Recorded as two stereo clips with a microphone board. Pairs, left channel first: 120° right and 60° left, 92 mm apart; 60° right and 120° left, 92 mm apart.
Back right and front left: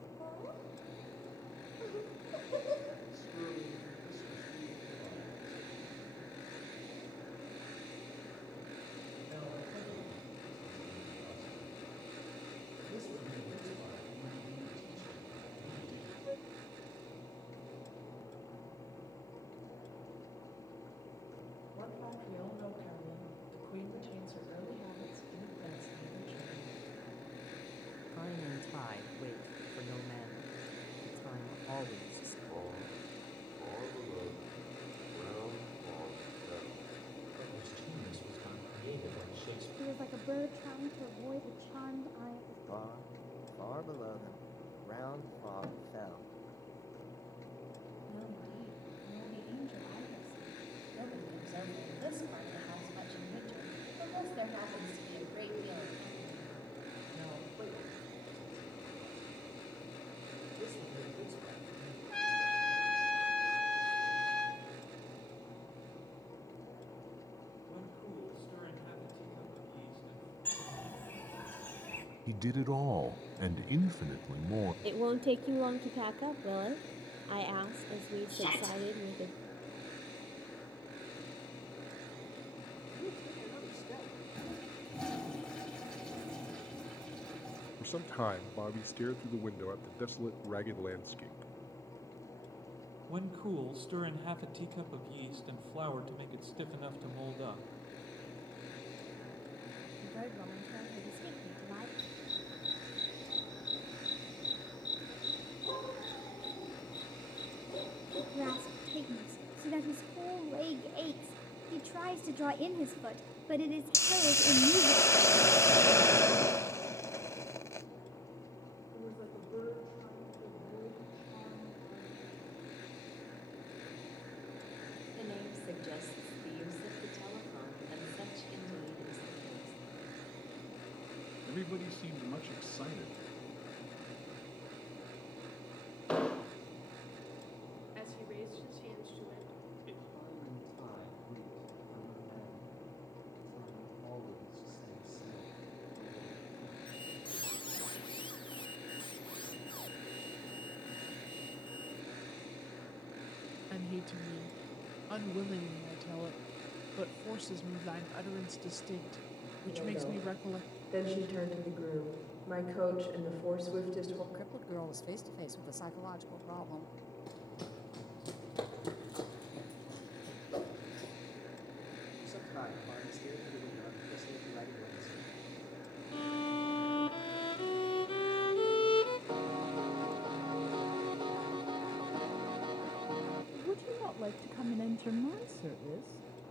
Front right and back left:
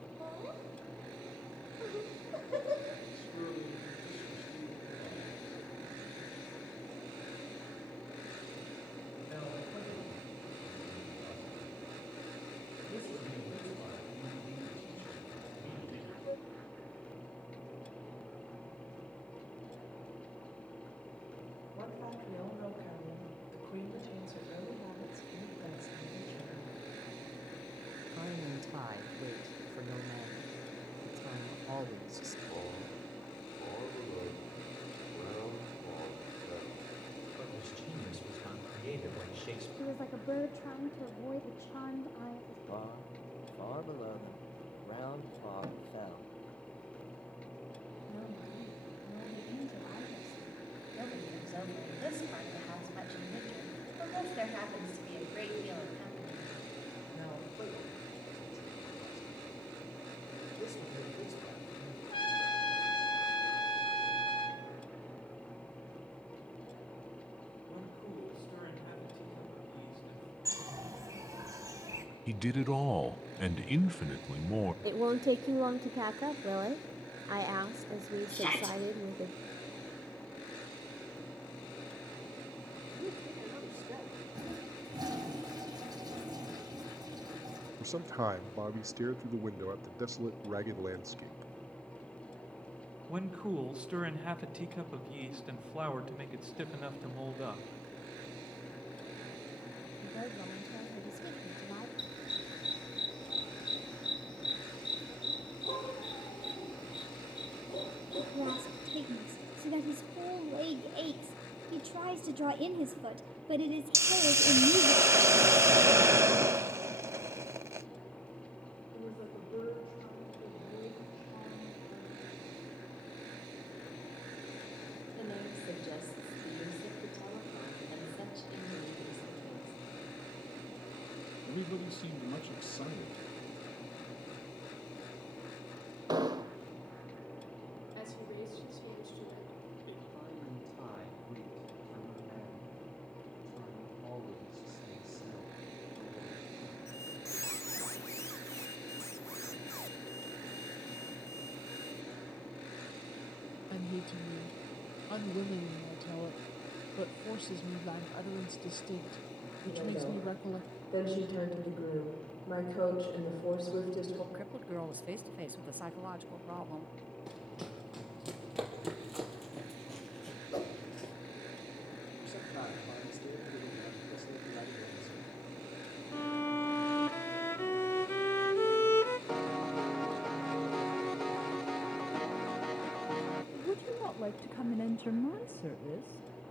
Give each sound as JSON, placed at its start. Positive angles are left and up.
{"t": 0.2, "sound": "laughter", "azimuth_deg": -160, "distance_m": 3.5}
{"t": 3.0, "sound": "a man speaking", "azimuth_deg": -70, "distance_m": 7.0}
{"t": 9.3, "sound": "a man speaking", "azimuth_deg": 10, "distance_m": 9.0}
{"t": 16.2, "sound": "a flute", "azimuth_deg": -25, "distance_m": 0.5}
{"t": 21.8, "sound": "a woman speaking", "azimuth_deg": -120, "distance_m": 6.0}
{"t": 28.1, "sound": "a man speaking", "azimuth_deg": 175, "distance_m": 1.1}
{"t": 32.5, "sound": "a man speaking", "azimuth_deg": -25, "distance_m": 5.0}
{"t": 37.4, "sound": "a man speaking", "azimuth_deg": 25, "distance_m": 7.5}
{"t": 39.8, "sound": "a woman speaking", "azimuth_deg": 0, "distance_m": 1.1}
{"t": 42.7, "sound": "a man speaking", "azimuth_deg": -75, "distance_m": 1.0}
{"t": 45.6, "sound": "a thud", "azimuth_deg": 90, "distance_m": 1.2}
{"t": 48.1, "sound": "a woman speaking", "azimuth_deg": -110, "distance_m": 3.5}
{"t": 51.0, "sound": "a woman speaking", "azimuth_deg": 25, "distance_m": 6.5}
{"t": 57.1, "sound": "a man speaking", "azimuth_deg": 0, "distance_m": 5.0}
{"t": 62.1, "sound": "a trumpet", "azimuth_deg": -35, "distance_m": 3.5}
{"t": 67.7, "sound": "a man speaking", "azimuth_deg": -90, "distance_m": 7.0}
{"t": 70.5, "sound": "a bird", "azimuth_deg": 175, "distance_m": 4.0}
{"t": 72.3, "sound": "a man speaking", "azimuth_deg": 30, "distance_m": 0.6}
{"t": 74.8, "sound": "a woman speaking", "azimuth_deg": 70, "distance_m": 0.8}
{"t": 78.3, "sound": "a shout", "azimuth_deg": -135, "distance_m": 1.4}
{"t": 82.8, "sound": "a man speaking", "azimuth_deg": -170, "distance_m": 4.5}
{"t": 84.3, "sound": "a toilet flushing", "azimuth_deg": 165, "distance_m": 3.0}
{"t": 87.8, "sound": "a man speaking", "azimuth_deg": 175, "distance_m": 0.7}
{"t": 93.1, "sound": "a man speaking", "azimuth_deg": 45, "distance_m": 1.7}
{"t": 100.0, "sound": "a woman speaking", "azimuth_deg": -10, "distance_m": 1.2}
{"t": 102.0, "sound": "a dog barking", "azimuth_deg": -85, "distance_m": 3.5}
{"t": 108.2, "sound": "a woman speaking", "azimuth_deg": 135, "distance_m": 0.8}
{"t": 113.9, "sound": "a hiss", "azimuth_deg": 180, "distance_m": 0.6}
{"t": 118.9, "sound": "a woman speaking", "azimuth_deg": -80, "distance_m": 5.0}
{"t": 125.2, "sound": "a woman speaking", "azimuth_deg": -30, "distance_m": 6.0}
{"t": 131.5, "sound": "a man speaking", "azimuth_deg": -45, "distance_m": 2.0}
{"t": 136.1, "sound": "an explosion", "azimuth_deg": 160, "distance_m": 0.7}
{"t": 137.9, "sound": "a woman speaking", "azimuth_deg": -15, "distance_m": 4.5}
{"t": 140.1, "sound": "a man speaking", "azimuth_deg": -140, "distance_m": 2.5}
{"t": 146.9, "sound": "a squeak", "azimuth_deg": -115, "distance_m": 0.9}
{"t": 153.7, "sound": "a woman speaking", "azimuth_deg": -30, "distance_m": 1.1}
{"t": 159.7, "sound": "a woman speaking", "azimuth_deg": -25, "distance_m": 6.0}
{"t": 164.3, "sound": "a woman speaking", "azimuth_deg": -165, "distance_m": 0.9}
{"t": 167.3, "sound": "running footsteps", "azimuth_deg": -155, "distance_m": 4.0}
{"t": 170.5, "sound": "a whoosh", "azimuth_deg": -95, "distance_m": 2.0}
{"t": 172.2, "sound": "a man speaking", "azimuth_deg": -65, "distance_m": 4.0}
{"t": 176.1, "sound": "a violin", "azimuth_deg": -120, "distance_m": 0.5}
{"t": 179.3, "sound": "a piano", "azimuth_deg": 30, "distance_m": 1.2}
{"t": 183.5, "sound": "a woman speaking", "azimuth_deg": 5, "distance_m": 0.6}